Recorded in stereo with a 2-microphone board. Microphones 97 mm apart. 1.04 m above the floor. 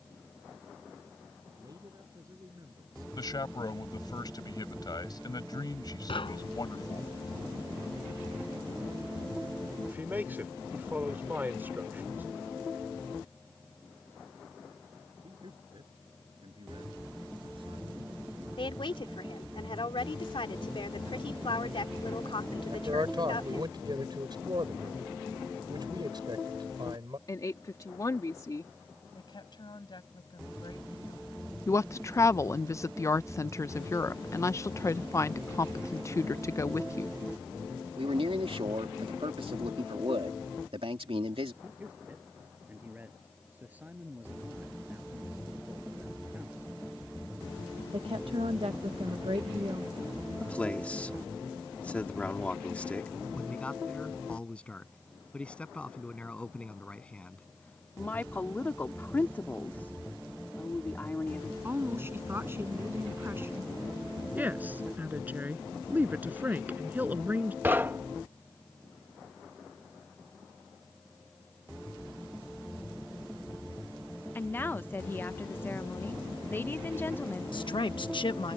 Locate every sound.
1.6 s a man speaking: 40° right (ahead or behind)
3.2 s a man speaking: 45° left (ahead or behind)
6.1 s knocking: 65° left (ahead or behind)
9.9 s a man speaking: 20° right (ahead or behind)
15.2 s a man speaking: 60° right (ahead or behind)
18.6 s a woman speaking: 65° left (ahead or behind)
22.7 s a man speaking: 50° right (ahead or behind)
27.3 s a woman speaking: 35° left (ahead or behind)
29.1 s a woman speaking: 50° left (ahead or behind)
31.7 s a woman speaking: 30° left (ahead or behind)
38.0 s a man speaking: 75° right (ahead or behind)
41.6 s a man speaking: 20° right (ahead or behind)
47.9 s a woman speaking: 65° right (ahead or behind)
50.4 s a man speaking: 15° left (ahead or behind)
53.3 s a man speaking: 10° left (ahead or behind)
58.0 s a woman speaking: 20° left (ahead or behind)
61.6 s a woman speaking: 25° right (ahead or behind)
64.3 s a woman speaking: 20° right (ahead or behind)
67.6 s knocking: 20° right (ahead or behind)
74.3 s a woman speaking: 20° left (ahead or behind)
77.5 s a woman speaking: 55° left (ahead or behind)